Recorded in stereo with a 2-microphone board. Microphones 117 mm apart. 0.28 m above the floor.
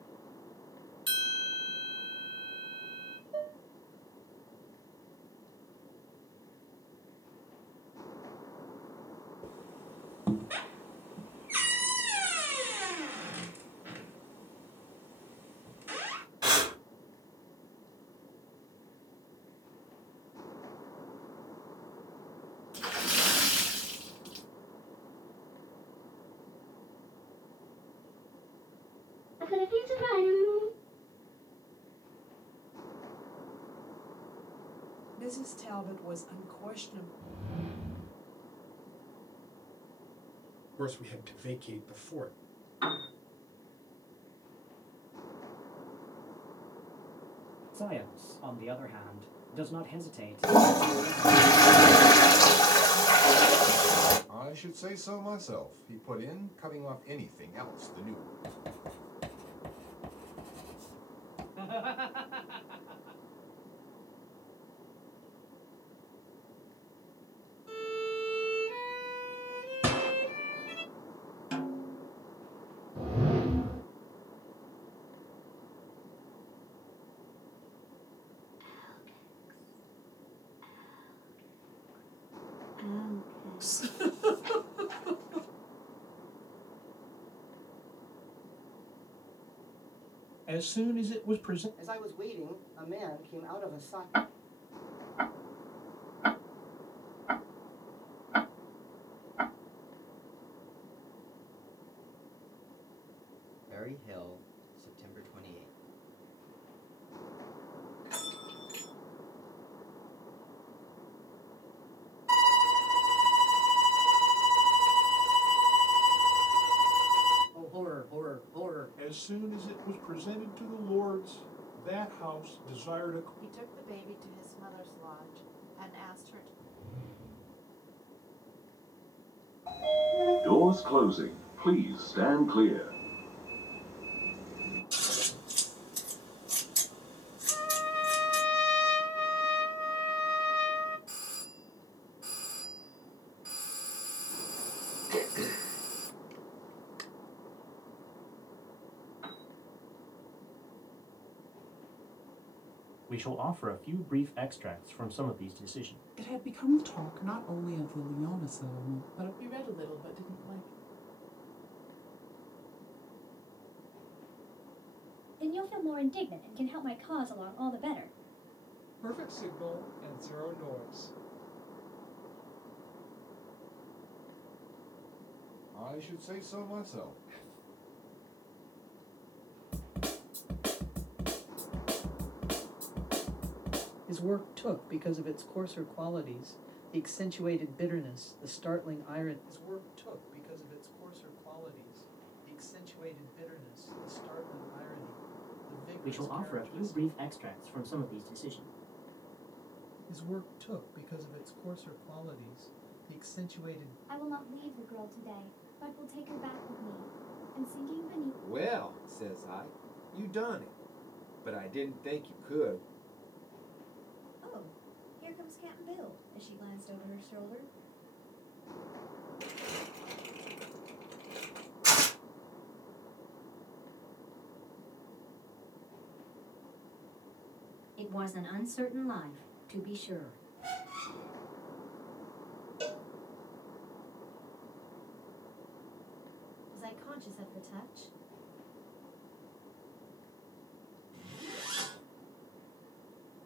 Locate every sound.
1.1 s a bell: 45° right (ahead or behind), 2 m
3.3 s dishes clattering: 35° right (ahead or behind), 1.1 m
9.4 s a squeak: 15° right (ahead or behind), 0.7 m
16.4 s breathing: 35° right (ahead or behind), 0.9 m
22.7 s a splash: 15° right (ahead or behind), 2.0 m
29.4 s singing: 20° right (ahead or behind), 1.9 m
35.2 s a woman speaking: 5° left (ahead or behind), 1.2 m
37.2 s a whoosh: 65° right (ahead or behind), 1.1 m
40.8 s a man speaking: 15° right (ahead or behind), 2.5 m
42.8 s a piano: 40° right (ahead or behind), 3 m
47.7 s a man speaking: 20° right (ahead or behind), 1.7 m
50.4 s a toilet flushing: 30° left (ahead or behind), 0.6 m
54.3 s a man speaking: 30° right (ahead or behind), 1.0 m
58.4 s writing: 50° right (ahead or behind), 1.9 m
61.6 s laughter: 25° right (ahead or behind), 1.9 m
67.7 s a violin: 50° right (ahead or behind), 2 m
69.8 s a gunshot: 20° right (ahead or behind), 1.5 m
71.5 s a snare drum: centre (ahead or behind), 1.4 m
73.0 s a whoosh: 45° right (ahead or behind), 2 m
78.6 s whispering: 35° right (ahead or behind), 2.0 m
83.6 s a giggle: 25° right (ahead or behind), 1.5 m
90.5 s a man speaking: 10° left (ahead or behind), 1.0 m
91.8 s a man speaking: 15° right (ahead or behind), 1.9 m
94.1 s ticking: 15° right (ahead or behind), 0.6 m
103.7 s a man speaking: 30° right (ahead or behind), 1.0 m
108.0 s a bell: 30° right (ahead or behind), 1.9 m
112.3 s a violin: 25° right (ahead or behind), 1.4 m
117.5 s a man speaking: 40° right (ahead or behind), 2 m
119.0 s a man speaking: 40° right (ahead or behind), 2 m
123.4 s a woman speaking: 35° right (ahead or behind), 3 m
126.6 s a whoosh: 55° right (ahead or behind), 1.7 m
129.7 s a sliding door: 25° right (ahead or behind), 0.7 m
134.9 s scissors: 40° right (ahead or behind), 2 m
137.5 s a trumpet: 25° right (ahead or behind), 1.8 m
141.1 s a doorbell: 45° right (ahead or behind), 2.5 m
145.1 s throat clearing: 25° right (ahead or behind), 1.1 m
149.2 s a piano: 30° right (ahead or behind), 1.4 m
153.1 s a man speaking: 10° right (ahead or behind), 0.9 m
156.2 s a woman speaking: 10° right (ahead or behind), 1.5 m
159.4 s a woman speaking: 20° right (ahead or behind), 1.6 m
165.4 s a woman speaking: 45° right (ahead or behind), 1.2 m
169.0 s a woman speaking: centre (ahead or behind), 1.5 m
175.7 s a man speaking: 15° right (ahead or behind), 1.2 m
177.3 s whispering: 5° right (ahead or behind), 1.6 m
179.7 s a snare drum: 15° right (ahead or behind), 1.0 m
184.1 s a man speaking: 10° right (ahead or behind), 0.9 m
189.5 s a man speaking: centre (ahead or behind), 1.5 m
196.0 s a man speaking: 30° right (ahead or behind), 2 m
200.1 s a man speaking: 25° left (ahead or behind), 1.4 m
204.1 s a woman speaking: 25° right (ahead or behind), 1.8 m
208.4 s a man speaking: 15° right (ahead or behind), 1.9 m
214.4 s a woman speaking: 45° right (ahead or behind), 1.7 m
219.4 s crumpling: 35° right (ahead or behind), 2.5 m
221.8 s tearing paper: 35° right (ahead or behind), 1.1 m
228.0 s a woman speaking: 30° right (ahead or behind), 2.5 m
230.6 s a squeak: 45° right (ahead or behind), 2.5 m
232.8 s a cowbell: 55° right (ahead or behind), 0.8 m
236.7 s a woman speaking: 10° right (ahead or behind), 1.1 m
241.1 s a zipper: 40° right (ahead or behind), 1.9 m